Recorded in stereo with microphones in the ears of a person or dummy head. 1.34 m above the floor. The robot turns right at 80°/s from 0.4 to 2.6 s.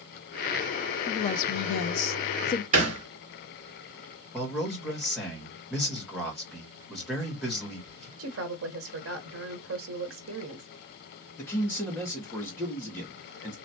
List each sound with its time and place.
1.1 s a woman speaking: 25° left, 0.5 m; by 2.6 s 145° left, 0.5 m
2.7 s a thud: 35° right (ahead or behind), 1.6 m
4.3 s a man speaking: 5° left (ahead or behind), 2 m
8.2 s a woman speaking: 70° right (ahead or behind), 1.0 m
11.4 s a man speaking: 15° left (ahead or behind), 1.5 m